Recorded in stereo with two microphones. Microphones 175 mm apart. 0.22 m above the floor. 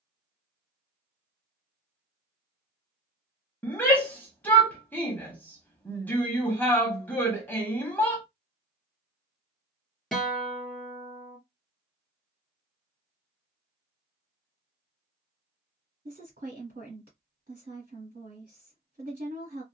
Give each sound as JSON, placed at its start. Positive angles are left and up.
{"t": 3.6, "sound": "a shout", "side_deg": 10, "distance_m": 1.0}
{"t": 10.1, "sound": "a guitar", "side_deg": 0, "distance_m": 1.0}
{"t": 16.1, "sound": "a woman speaking", "side_deg": -55, "distance_m": 1.6}